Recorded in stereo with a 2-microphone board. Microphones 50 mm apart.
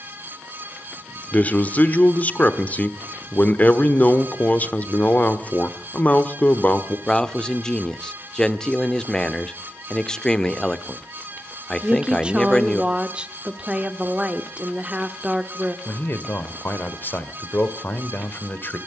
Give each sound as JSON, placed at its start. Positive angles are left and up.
{"t": 1.3, "sound": "a man speaking", "side_deg": 35, "distance_m": 1.1}
{"t": 7.1, "sound": "a man speaking", "side_deg": 15, "distance_m": 0.8}
{"t": 11.8, "sound": "a woman speaking", "side_deg": -20, "distance_m": 1.1}
{"t": 15.8, "sound": "a man speaking", "side_deg": 40, "distance_m": 1.6}